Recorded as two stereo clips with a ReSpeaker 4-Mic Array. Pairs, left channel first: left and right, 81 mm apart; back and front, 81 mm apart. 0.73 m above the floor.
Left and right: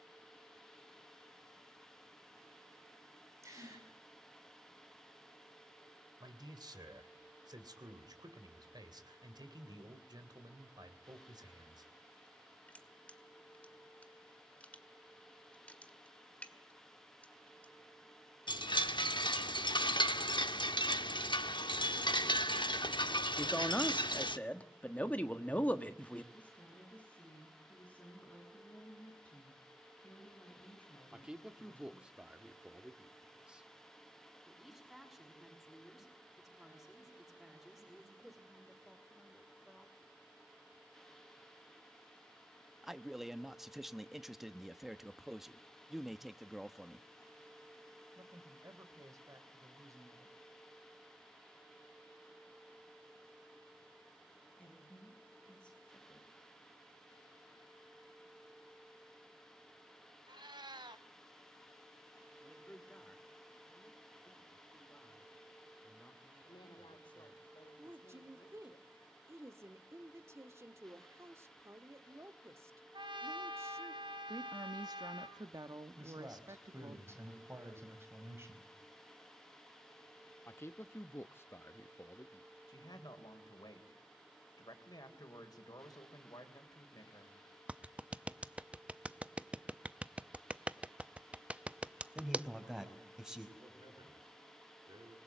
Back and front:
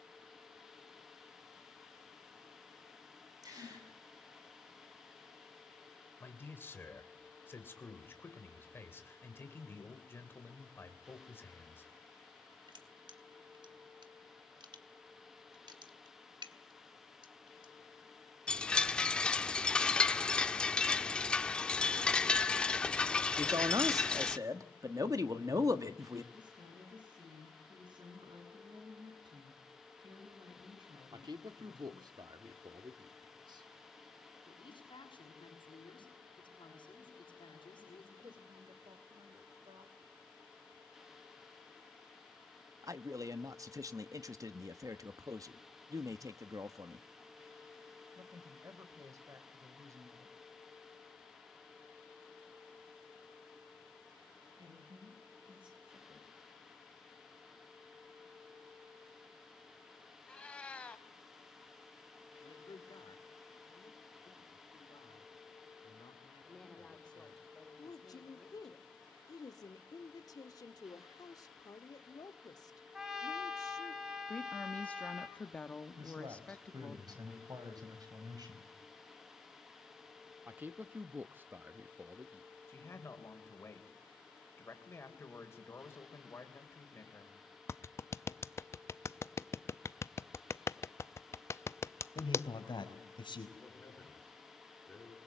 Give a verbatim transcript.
"My dear sir," said Scrooge, quickening his pace, and taking the old gentleman by both his hands, "It's on us," I said, "but nobody will know of it if we..." I keep a few books by me for reference. It reads faster than its leaders, its policies, its badges, and its... I really am not sufficiently interested in the affair to oppose you. You may take the girl for me. Nothing can ever pay us back for the losing of it. Why, Jimmy Hood, it is an invitation to a house party at Locust. Lord Sir... Great armies drawn up for battle were a spectacle and requires an explanation. I keep a few books by me for reference. She had not long to wait. Directly afterwards, the door was opened wide enough to admit her. What do you thought that? It's you.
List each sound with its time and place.
3.4 s a gasp: 40° right, 7 m
6.2 s a man speaking: 120° right, 3 m
12.7 s crushing: 20° left, 1.8 m
18.5 s a chime: 100° left, 1.0 m
23.4 s a man speaking: 25° left, 1.5 m
26.3 s a woman speaking: 20° left, 8.5 m
31.1 s a man speaking: 10° right, 1.6 m
34.5 s a woman speaking: 175° right, 7 m
38.2 s a woman speaking: straight ahead, 2.5 m
42.8 s a man speaking: 5° right, 0.9 m
48.1 s a woman speaking: 45° right, 2.5 m
54.6 s a woman speaking: 10° left, 9.5 m
60.3 s a cat meowing: 105° right, 1.6 m
62.4 s a man speaking: 165° left, 3 m
66.4 s a woman speaking: 95° left, 2.5 m
67.8 s a woman speaking: 145° right, 1.6 m
72.9 s a trumpet: 85° right, 3 m
74.3 s a woman speaking: 110° right, 1.0 m
76.0 s a man speaking: 30° right, 5 m
80.5 s a man speaking: 50° left, 0.7 m
82.7 s a man speaking: 125° left, 3.5 m
87.7 s a clap: 155° right, 0.5 m
92.2 s a man speaking: 170° right, 4.5 m
93.6 s a man speaking: 105° right, 8.5 m